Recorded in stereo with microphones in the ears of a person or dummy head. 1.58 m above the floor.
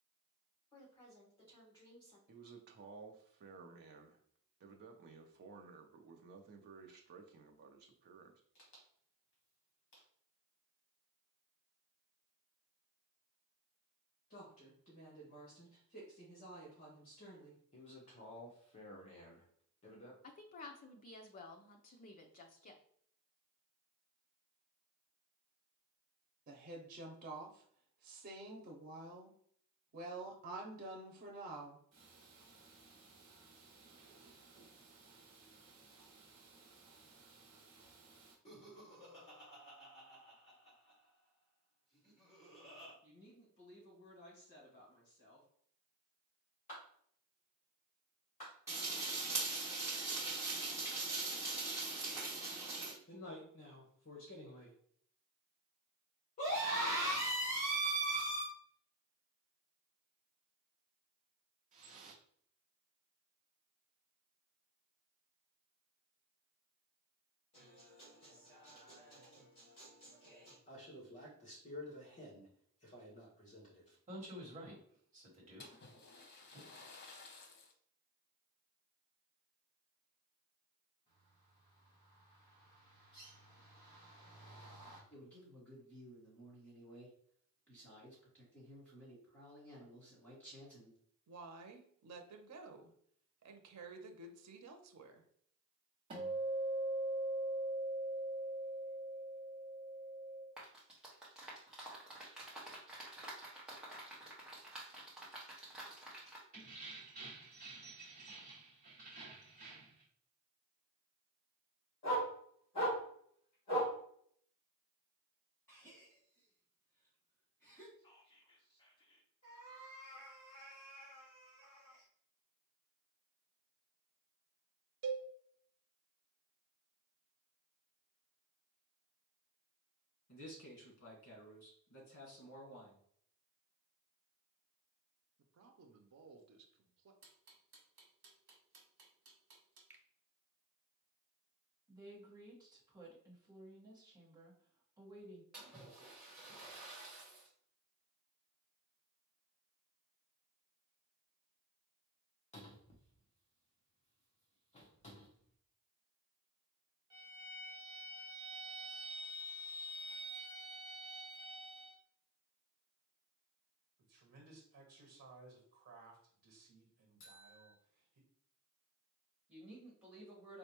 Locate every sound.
0.7 s a woman speaking: 25° left (ahead or behind), 2 m
2.3 s a man speaking: 55° right (ahead or behind), 0.6 m
8.6 s a crack: 55° left (ahead or behind), 1.2 m
14.3 s a woman speaking: 40° left (ahead or behind), 1.6 m
17.7 s a man speaking: 35° left (ahead or behind), 0.8 m
20.2 s a woman speaking: 45° left (ahead or behind), 0.6 m
26.5 s a woman speaking: 45° right (ahead or behind), 0.7 m
31.9 s ticking: 45° right (ahead or behind), 1.1 m
38.5 s laughter: 30° left (ahead or behind), 1.9 m
43.0 s a woman speaking: 55° left (ahead or behind), 1.6 m
46.7 s a clap: 35° left (ahead or behind), 2 m
48.7 s frying: 15° right (ahead or behind), 1.1 m
53.1 s a man speaking: 55° left (ahead or behind), 1.0 m
56.4 s a scream: 40° left (ahead or behind), 1.0 m
61.7 s dripping: 40° right (ahead or behind), 0.5 m
67.5 s a guitar: 30° left (ahead or behind), 1.3 m
70.7 s a man speaking: 35° left (ahead or behind), 1.6 m
74.1 s a man speaking: 40° right (ahead or behind), 1.3 m
75.6 s a splash: 50° left (ahead or behind), 0.7 m
81.1 s a bird: 25° left (ahead or behind), 1.3 m
85.1 s a man speaking: 10° left (ahead or behind), 2 m
91.3 s a woman speaking: 80° right, 0.7 m
96.1 s a guitar: 30° right (ahead or behind), 1.1 m
100.6 s a clap: 5° right (ahead or behind), 0.5 m
106.5 s keys jangling: 45° right (ahead or behind), 1.2 m
112.0 s a dog barking: 30° left (ahead or behind), 1.5 m
115.7 s a gasp: 15° left (ahead or behind), 1.5 m
118.0 s whispering: 25° left (ahead or behind), 0.8 m
119.4 s a cat meowing: 40° left (ahead or behind), 1.6 m
125.0 s a cowbell: 70° right (ahead or behind), 0.6 m
130.3 s a man speaking: 65° left (ahead or behind), 1.4 m
135.4 s a man speaking: 75° right (ahead or behind), 0.6 m
137.2 s ticking: 65° right (ahead or behind), 1.2 m
139.9 s a finger snap: 10° right (ahead or behind), 0.7 m
141.9 s a woman speaking: 20° right (ahead or behind), 1.4 m
145.5 s a splash: 5° right (ahead or behind), 1.5 m
152.5 s a cupboard door: 35° left (ahead or behind), 0.8 m
157.1 s a violin: 25° right (ahead or behind), 0.5 m
164.0 s a man speaking: 55° right (ahead or behind), 1.4 m
167.2 s a buzzer: 55° left (ahead or behind), 1.1 m
169.5 s a woman speaking: 10° right (ahead or behind), 1.4 m